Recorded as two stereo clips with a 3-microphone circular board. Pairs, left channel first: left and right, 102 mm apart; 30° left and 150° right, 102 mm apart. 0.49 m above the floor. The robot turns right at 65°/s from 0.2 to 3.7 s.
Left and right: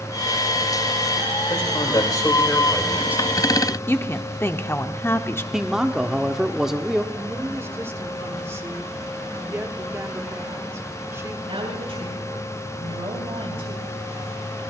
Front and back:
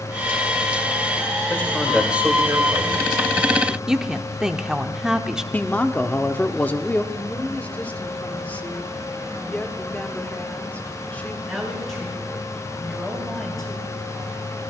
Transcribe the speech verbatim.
You can't think how unhappy she... Seeing Mako, however, was a real... Moon is distant from the sea, yet the Bamber happens. She... Now you retreat. In your own mind, too.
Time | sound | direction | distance
1.5 | a man speaking | 95° left | 2.5 m
3.9 | a woman speaking | 130° left | 0.8 m
5.5 | a man speaking | 10° right | 0.9 m
7.1 | a woman speaking | 40° right | 1.3 m
11.5 | a woman speaking | 60° right | 7 m